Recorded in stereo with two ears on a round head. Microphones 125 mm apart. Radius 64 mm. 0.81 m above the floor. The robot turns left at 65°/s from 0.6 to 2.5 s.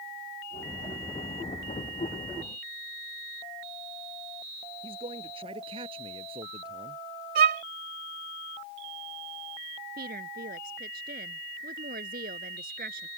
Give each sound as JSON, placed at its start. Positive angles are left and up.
{"t": 4.8, "sound": "a man speaking", "side_deg": -40}
{"t": 7.3, "sound": "a violin", "side_deg": -70}
{"t": 10.0, "sound": "a woman speaking", "side_deg": -65}